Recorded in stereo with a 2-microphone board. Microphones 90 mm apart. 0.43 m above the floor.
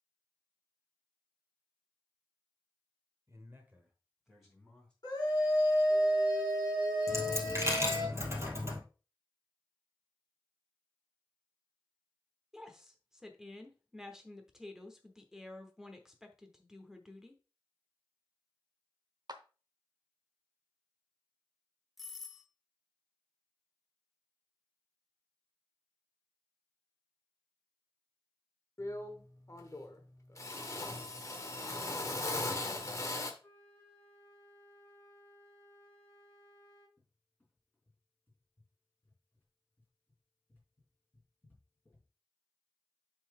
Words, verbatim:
In Mecca, there's a mosque. Yes, said Anne, mashing the potatoes with the air of one expected to do her duty. Drill on door.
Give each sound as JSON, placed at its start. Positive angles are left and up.
{"t": 3.3, "sound": "a man speaking", "side_deg": -35, "distance_m": 1.3}
{"t": 5.0, "sound": "a scream", "side_deg": 45, "distance_m": 4.0}
{"t": 7.1, "sound": "a dropped coin", "side_deg": -30, "distance_m": 2.0}
{"t": 12.5, "sound": "a woman speaking", "side_deg": -5, "distance_m": 0.9}
{"t": 19.3, "sound": "a clap", "side_deg": -50, "distance_m": 0.8}
{"t": 22.0, "sound": "a doorbell", "side_deg": -5, "distance_m": 1.3}
{"t": 28.8, "sound": "a drill", "side_deg": 35, "distance_m": 1.0}
{"t": 33.4, "sound": "a flute", "side_deg": 30, "distance_m": 1.5}
{"t": 37.0, "sound": "a cupboard door", "side_deg": 20, "distance_m": 3.0}